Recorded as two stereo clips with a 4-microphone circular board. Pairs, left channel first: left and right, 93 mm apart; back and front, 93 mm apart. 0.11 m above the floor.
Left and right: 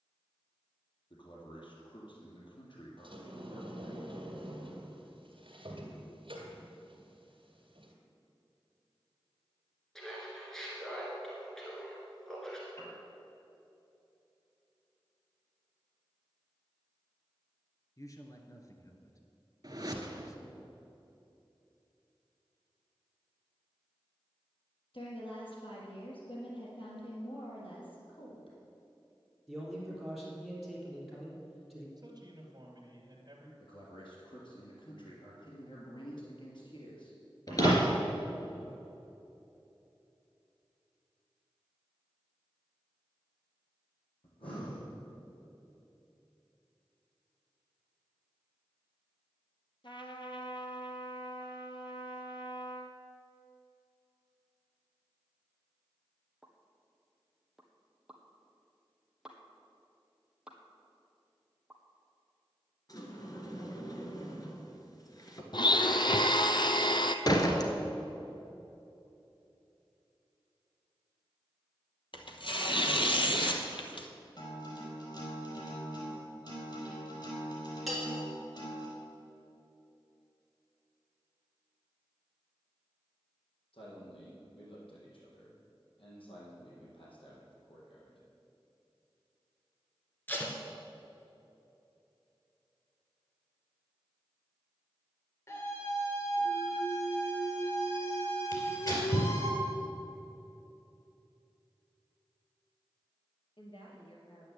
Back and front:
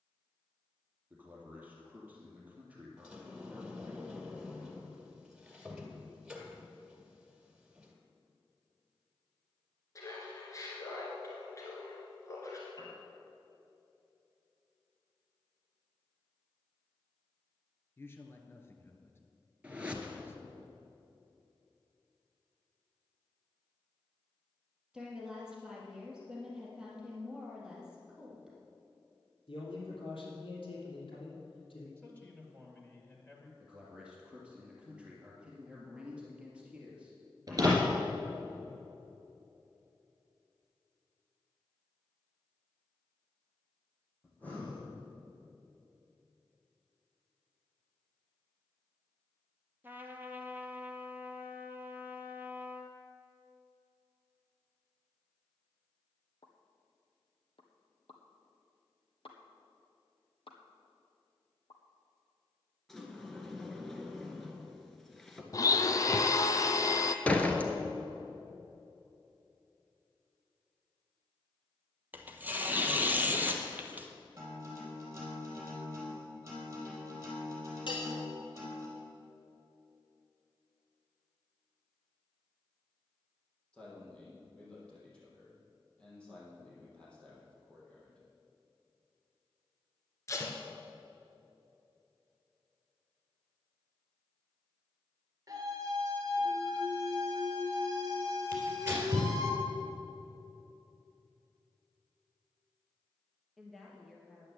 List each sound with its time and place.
1.1 s a man speaking: 70° left, 2.5 m
3.0 s a sliding door: 80° right, 2 m
9.9 s laughter: 175° left, 2.0 m
12.8 s a piano: 145° left, 2.5 m
18.0 s a man speaking: 125° left, 1.5 m
19.6 s a whoosh: 70° right, 1.4 m
24.9 s a woman speaking: 80° left, 3 m
29.5 s a man speaking: straight behind, 4 m
32.0 s a man speaking: 110° right, 2.5 m
33.6 s a man speaking: 75° left, 3 m
37.5 s a door slam: 45° left, 3 m
44.2 s breathing: 105° left, 4.5 m
49.8 s a trumpet: 65° left, 1.1 m
56.4 s a pop: 170° right, 1.5 m
62.9 s a sliding door: 95° left, 1.6 m
65.5 s a blender: 125° left, 0.6 m
67.2 s a door slam: 110° left, 1.2 m
72.1 s tearing paper: 70° left, 1.2 m
74.4 s a guitar: 60° left, 3.5 m
77.9 s a bell: straight behind, 3 m
83.7 s a man speaking: 100° left, 4.5 m
90.3 s tape being pulled: 150° left, 1.8 m
95.5 s a scream: 40° left, 1.9 m
98.5 s tearing paper: 55° left, 3 m
103.6 s a woman speaking: 90° left, 3 m